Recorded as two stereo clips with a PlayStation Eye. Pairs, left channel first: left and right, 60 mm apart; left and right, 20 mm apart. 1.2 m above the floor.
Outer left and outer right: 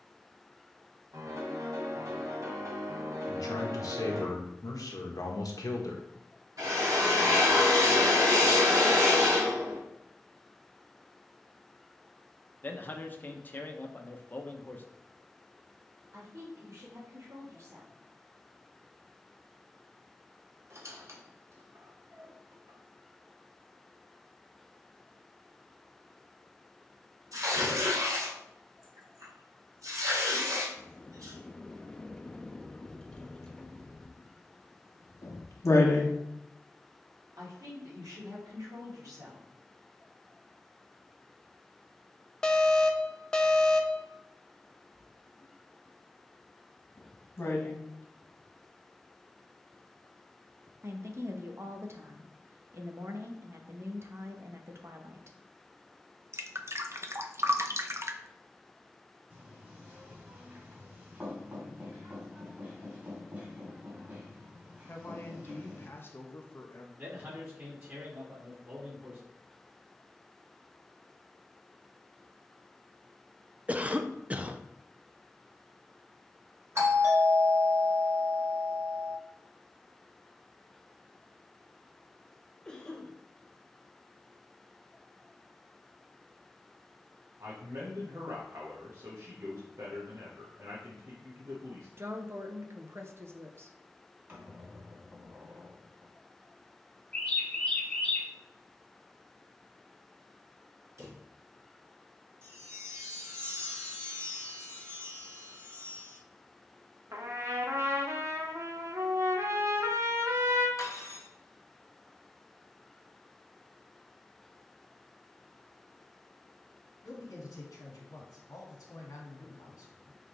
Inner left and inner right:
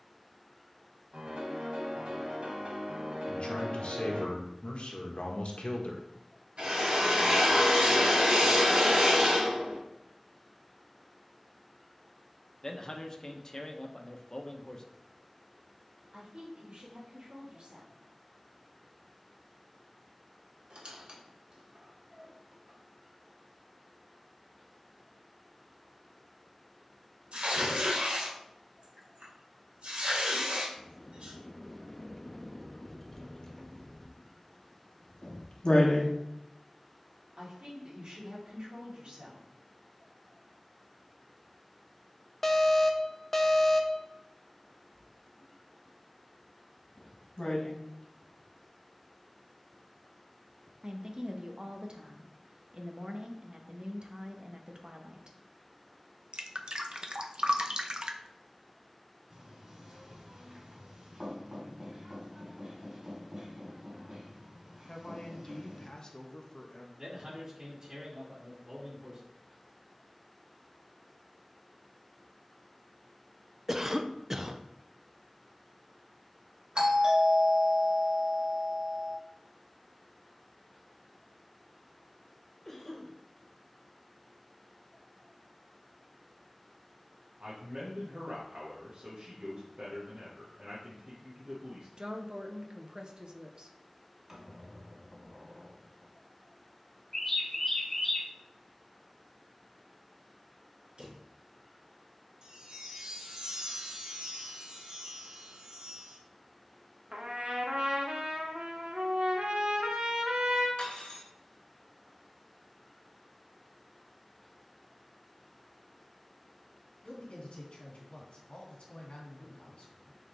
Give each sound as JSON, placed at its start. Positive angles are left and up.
{"t": 1.1, "sound": "a piano", "side_deg": -65, "distance_m": 2.0}
{"t": 3.3, "sound": "a man speaking", "side_deg": 80, "distance_m": 1.4}
{"t": 6.6, "sound": "a drill", "side_deg": -85, "distance_m": 3.0}
{"t": 12.6, "sound": "a man speaking", "side_deg": 35, "distance_m": 0.9}
{"t": 16.1, "sound": "a woman speaking", "side_deg": -55, "distance_m": 1.6}
{"t": 20.7, "sound": "a squeak", "side_deg": -50, "distance_m": 1.5}
{"t": 27.3, "sound": "tearing paper", "side_deg": -75, "distance_m": 2.5}
{"t": 30.8, "sound": "a sliding door", "side_deg": 15, "distance_m": 0.6}
{"t": 33.1, "sound": "writing", "side_deg": 55, "distance_m": 1.2}
{"t": 37.4, "sound": "a woman speaking", "side_deg": -65, "distance_m": 3.5}
{"t": 42.4, "sound": "an alarm", "side_deg": 10, "distance_m": 0.6}
{"t": 44.9, "sound": "writing", "side_deg": 40, "distance_m": 1.4}
{"t": 50.8, "sound": "a woman speaking", "side_deg": -50, "distance_m": 1.0}
{"t": 56.3, "sound": "dripping", "side_deg": -45, "distance_m": 0.6}
{"t": 59.3, "sound": "knocking", "side_deg": -30, "distance_m": 3.5}
{"t": 64.9, "sound": "a man speaking", "side_deg": 35, "distance_m": 1.0}
{"t": 67.0, "sound": "a man speaking", "side_deg": -35, "distance_m": 3.0}
{"t": 73.7, "sound": "a cough", "side_deg": -25, "distance_m": 0.6}
{"t": 76.8, "sound": "a doorbell", "side_deg": -50, "distance_m": 2.5}
{"t": 82.7, "sound": "a cough", "side_deg": 15, "distance_m": 1.4}
{"t": 87.4, "sound": "a man speaking", "side_deg": -65, "distance_m": 1.4}
{"t": 92.0, "sound": "a woman speaking", "side_deg": -45, "distance_m": 1.0}
{"t": 94.3, "sound": "a squeak", "side_deg": -30, "distance_m": 1.8}
{"t": 97.1, "sound": "a bird", "side_deg": 15, "distance_m": 1.7}
{"t": 101.0, "sound": "a drawer", "side_deg": -60, "distance_m": 2.5}
{"t": 102.4, "sound": "a chime", "side_deg": -40, "distance_m": 1.4}
{"t": 107.1, "sound": "a trumpet", "side_deg": -55, "distance_m": 1.0}
{"t": 110.8, "sound": "cutlery clinking", "side_deg": 60, "distance_m": 2.0}
{"t": 117.0, "sound": "a man speaking", "side_deg": 75, "distance_m": 2.5}